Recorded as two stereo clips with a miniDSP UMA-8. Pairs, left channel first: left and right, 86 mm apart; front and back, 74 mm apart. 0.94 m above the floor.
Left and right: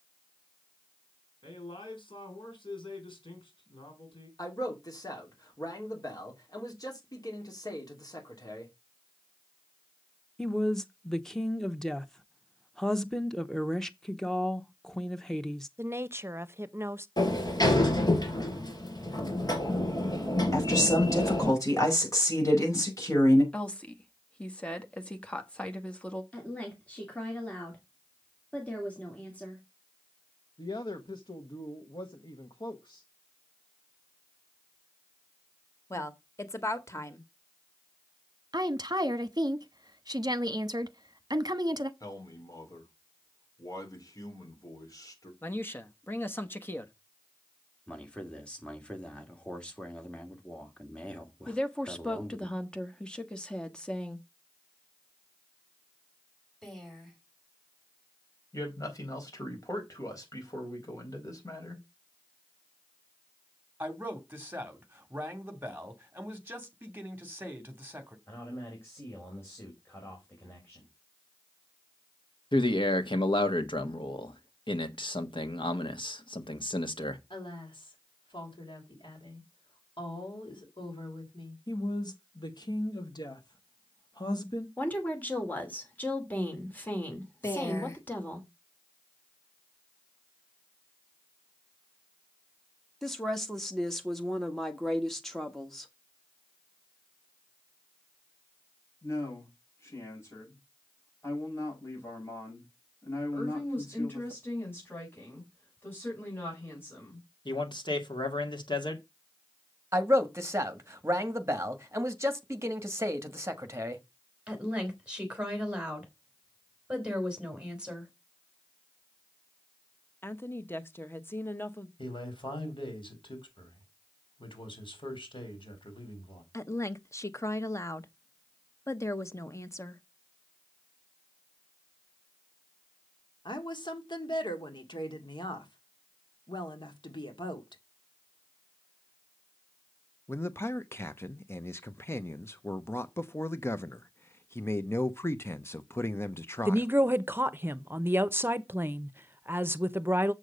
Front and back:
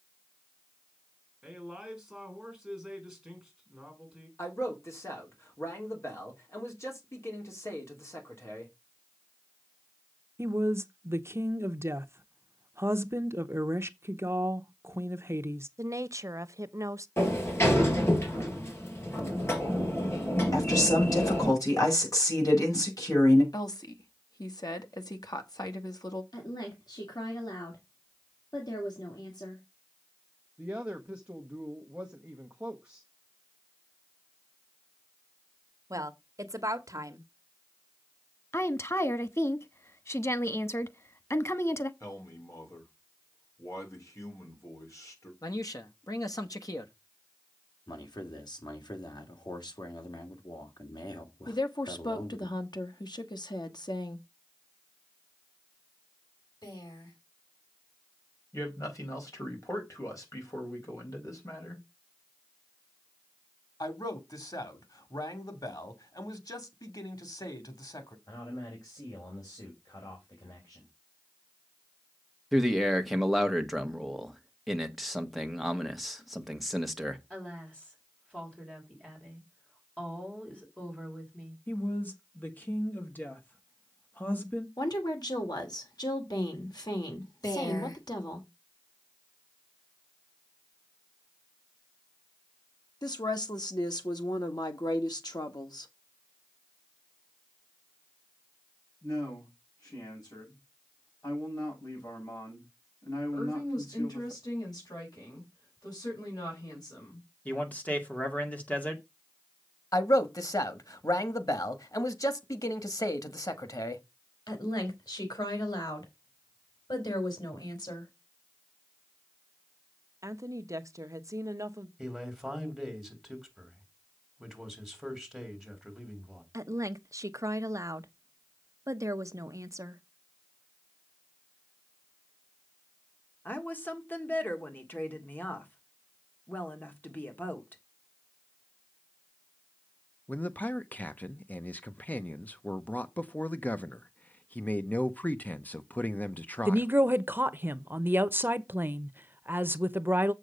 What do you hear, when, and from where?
1.4 s a man speaking: 90° left, 4 m
4.4 s a man speaking: 50° left, 3 m
10.4 s a woman speaking: 170° left, 0.9 m
15.8 s a woman speaking: 145° right, 0.7 m
17.2 s a sliding door: 55° left, 3 m
20.5 s a woman speaking: 40° left, 5.5 m
23.5 s a woman speaking: 15° left, 1.6 m
26.3 s a woman speaking: 15° left, 2.5 m
30.6 s a woman speaking: 110° left, 1.0 m
35.9 s a woman speaking: 145° left, 1.4 m
38.5 s a woman speaking: 50° right, 1.1 m
42.0 s a man speaking: 45° left, 3.5 m
45.4 s a man speaking: 30° left, 1.2 m
47.9 s a man speaking: 15° left, 2.5 m
51.5 s a woman speaking: 10° left, 1.4 m
56.6 s a woman speaking: 5° left, 5 m
58.5 s a man speaking: 40° left, 4.5 m
63.8 s a man speaking: 20° right, 2.5 m
68.3 s a man speaking: 30° left, 4 m
72.5 s a man speaking: 90° left, 1.4 m
77.3 s a woman speaking: 75° left, 3.5 m
81.7 s a woman speaking: 65° left, 2.0 m
84.8 s a woman speaking: 20° left, 2.5 m
87.4 s a woman speaking: 35° left, 2.5 m
93.0 s a woman speaking: 5° left, 1.8 m
99.0 s a man speaking: 35° left, 7 m
103.3 s a woman speaking: 25° left, 6 m
107.5 s a man speaking: 70° left, 2 m
109.9 s a man speaking: 35° right, 1.4 m
114.5 s a woman speaking: 10° right, 3.5 m
120.2 s a woman speaking: 150° left, 1.0 m
122.0 s a man speaking: 90° left, 3.5 m
126.5 s a woman speaking: 145° left, 0.8 m
133.4 s a woman speaking: 65° left, 1.9 m
140.3 s a man speaking: 50° left, 0.6 m
146.7 s a woman speaking: 140° right, 0.7 m